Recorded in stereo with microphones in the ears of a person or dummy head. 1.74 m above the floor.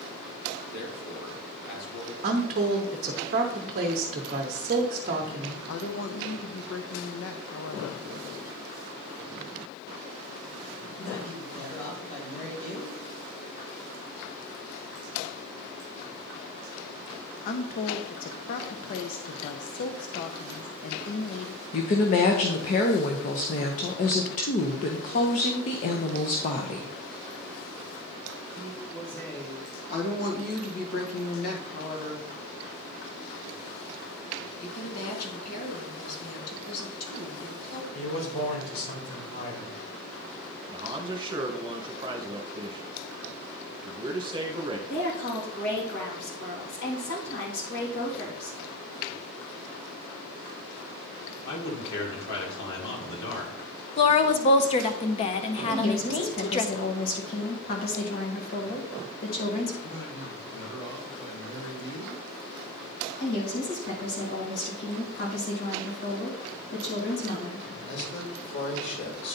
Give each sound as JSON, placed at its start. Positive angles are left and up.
{"t": 0.7, "sound": "a man speaking", "side_deg": 55, "distance_m": 3.5}
{"t": 2.2, "sound": "a woman speaking", "side_deg": -30, "distance_m": 0.8}
{"t": 5.7, "sound": "a woman speaking", "side_deg": 80, "distance_m": 0.7}
{"t": 11.0, "sound": "a man speaking", "side_deg": 60, "distance_m": 3.5}
{"t": 17.4, "sound": "a woman speaking", "side_deg": 50, "distance_m": 0.6}
{"t": 21.7, "sound": "a woman speaking", "side_deg": 40, "distance_m": 0.7}
{"t": 28.6, "sound": "a man speaking", "side_deg": 15, "distance_m": 1.9}
{"t": 29.9, "sound": "a woman speaking", "side_deg": 60, "distance_m": 2.5}
{"t": 34.6, "sound": "a woman speaking", "side_deg": 55, "distance_m": 2.5}
{"t": 37.9, "sound": "a man speaking", "side_deg": 70, "distance_m": 4.0}
{"t": 40.7, "sound": "a man speaking", "side_deg": -25, "distance_m": 1.2}
{"t": 44.9, "sound": "a woman speaking", "side_deg": 65, "distance_m": 3.0}
{"t": 51.5, "sound": "a man speaking", "side_deg": 70, "distance_m": 1.9}
{"t": 54.0, "sound": "a woman speaking", "side_deg": 35, "distance_m": 0.8}
{"t": 55.7, "sound": "a woman speaking", "side_deg": 55, "distance_m": 1.7}
{"t": 59.8, "sound": "a man speaking", "side_deg": 35, "distance_m": 1.7}
{"t": 63.2, "sound": "a woman speaking", "side_deg": 60, "distance_m": 2.5}
{"t": 67.9, "sound": "a man speaking", "side_deg": 65, "distance_m": 2.5}